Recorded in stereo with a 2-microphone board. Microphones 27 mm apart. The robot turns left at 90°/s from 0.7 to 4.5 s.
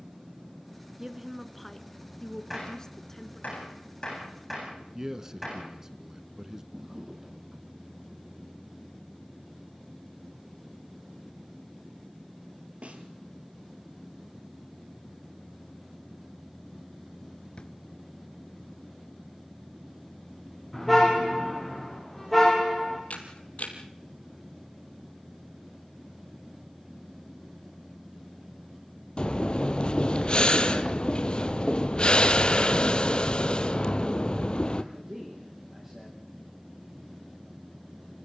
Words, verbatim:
Give him a pipe. He will produce the temperature. Yes, said Gideon's boy, but his...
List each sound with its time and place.
1.0 s a woman speaking: 130° right, 1.2 m; by 3.5 s 5° left, 1.2 m
2.5 s a gunshot: centre (ahead or behind), 8 m
5.0 s a man speaking: 20° right (ahead or behind), 1.1 m
6.7 s a drawer: 20° right (ahead or behind), 2 m
12.8 s a snare drum: 65° right (ahead or behind), 3 m
17.6 s a drawer: 50° left (ahead or behind), 0.9 m
20.7 s a car horn: 5° left (ahead or behind), 4 m
23.1 s a camera shutter: 70° left (ahead or behind), 3 m
29.2 s breathing: 45° left (ahead or behind), 1.2 m
34.9 s a man speaking: 35° right (ahead or behind), 9 m